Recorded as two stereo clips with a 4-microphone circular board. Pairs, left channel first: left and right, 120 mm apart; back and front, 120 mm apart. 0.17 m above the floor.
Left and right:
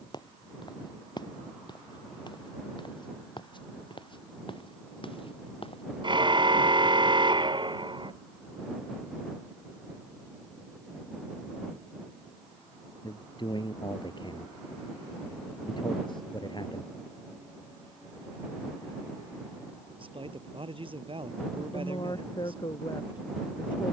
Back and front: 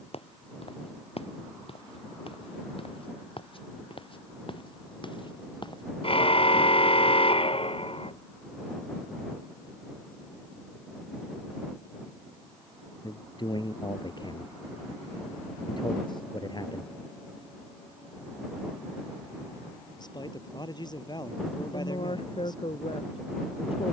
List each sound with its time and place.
0.1 s footsteps: 145° left; by 5.8 s 130° left
6.0 s a car horn: 140° right
13.0 s a man speaking: 135° left
20.0 s a man speaking: 130° right
21.6 s a woman speaking: 140° left